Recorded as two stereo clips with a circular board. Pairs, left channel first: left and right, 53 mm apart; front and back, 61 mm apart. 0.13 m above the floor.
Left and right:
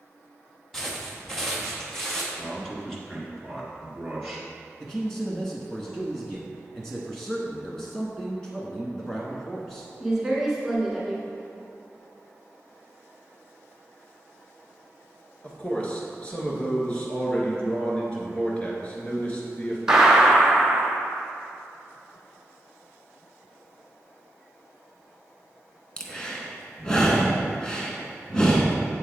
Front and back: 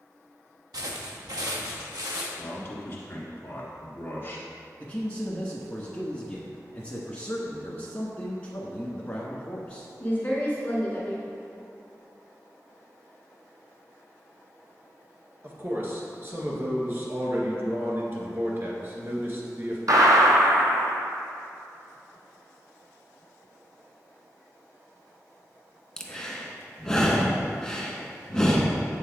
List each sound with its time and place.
0.7 s footsteps: 175° left, 1.6 m; by 2.3 s 170° left, 2.5 m
2.4 s a man speaking: 10° left, 1.6 m
4.8 s a man speaking: 20° left, 1.1 m
10.0 s a woman speaking: 10° right, 1.5 m
15.4 s a man speaking: 150° left, 1.6 m
19.9 s a gunshot: 170° right, 1.2 m
26.0 s breathing: 55° left, 0.9 m